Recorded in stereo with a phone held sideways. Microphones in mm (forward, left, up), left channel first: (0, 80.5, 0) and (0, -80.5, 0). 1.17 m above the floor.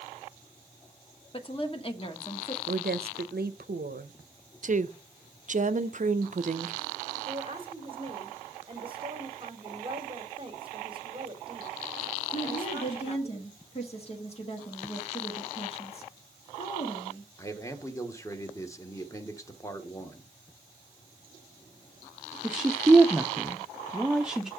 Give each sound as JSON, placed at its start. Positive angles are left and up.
{"t": 1.3, "sound": "a woman speaking", "side_deg": 35, "distance_m": 1.1}
{"t": 2.7, "sound": "a woman speaking", "side_deg": -75, "distance_m": 0.7}
{"t": 4.6, "sound": "a woman speaking", "side_deg": -50, "distance_m": 0.5}
{"t": 7.2, "sound": "a woman speaking", "side_deg": -30, "distance_m": 1.6}
{"t": 12.3, "sound": "a woman speaking", "side_deg": 40, "distance_m": 1.5}
{"t": 17.4, "sound": "a man speaking", "side_deg": 20, "distance_m": 1.1}
{"t": 22.4, "sound": "a woman speaking", "side_deg": -5, "distance_m": 0.5}